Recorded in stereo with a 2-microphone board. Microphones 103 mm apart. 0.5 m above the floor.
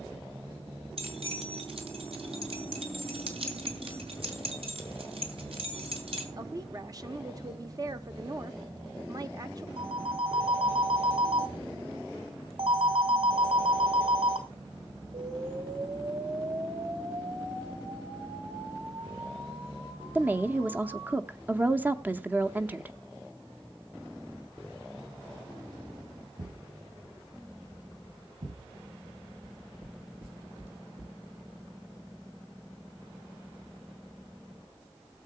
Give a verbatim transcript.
A wheat ration, which would be fair for the North, might actually... The maid, who was also cook, arose up as the girl entered.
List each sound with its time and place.
1.0 s keys jangling: 65° right (ahead or behind), 2.5 m
6.4 s a woman speaking: 35° right (ahead or behind), 1.1 m
9.8 s a phone ringing: 65° right (ahead or behind), 3 m
15.1 s an explosion: 60° right (ahead or behind), 3 m
20.1 s a woman speaking: 15° right (ahead or behind), 0.8 m
26.4 s a thud: 70° right (ahead or behind), 4 m
29.4 s footsteps: 85° right, 4.5 m